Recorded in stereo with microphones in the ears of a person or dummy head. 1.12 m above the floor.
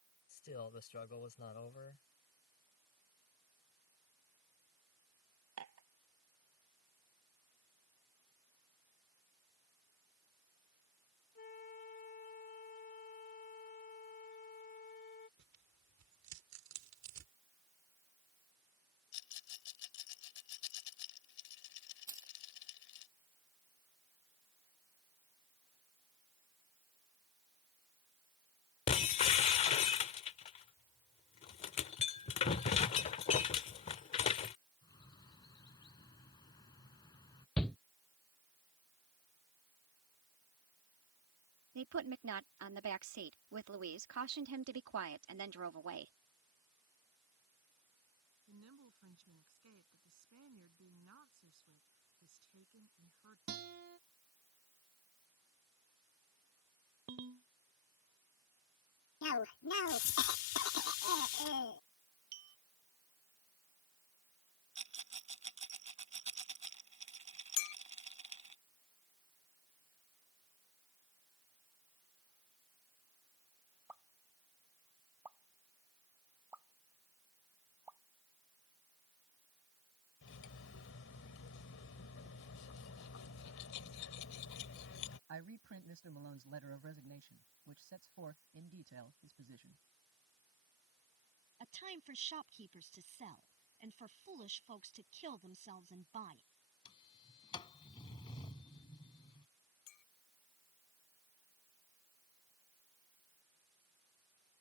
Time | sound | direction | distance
0.3 | a man speaking | 50° left (ahead or behind) | ?
5.6 | dishes clattering | 75° right (ahead or behind) | ?
11.3 | a flute | 45° left (ahead or behind) | ?
15.4 | tearing paper | 80° right | ?
19.1 | a rattle | 65° left (ahead or behind) | ?
22.1 | keys jangling | 20° right (ahead or behind) | ?
28.9 | breaking glass | 40° left (ahead or behind) | ?
34.8 | a bird | 30° left (ahead or behind) | ?
37.6 | a shout | 5° left (ahead or behind) | ?
41.8 | a woman speaking | 85° right | ?
48.5 | a woman speaking | 80° right | ?
53.5 | a guitar | 55° right (ahead or behind) | ?
57.1 | a ringtone | 60° right (ahead or behind) | ?
59.2 | a cough | 80° left | ?
62.3 | a bell | 85° right | ?
64.8 | a rattle | 30° right (ahead or behind) | ?
67.6 | a clink | 70° left (ahead or behind) | ?
73.9 | a pop | 15° right (ahead or behind) | ?
80.2 | cutlery clinking | 75° left (ahead or behind) | ?
85.3 | a man speaking | 70° right (ahead or behind) | ?
91.6 | a woman speaking | 40° right (ahead or behind) | ?
96.8 | a sliding door | 25° left (ahead or behind) | ?
99.9 | a clink | 60° left (ahead or behind) | ?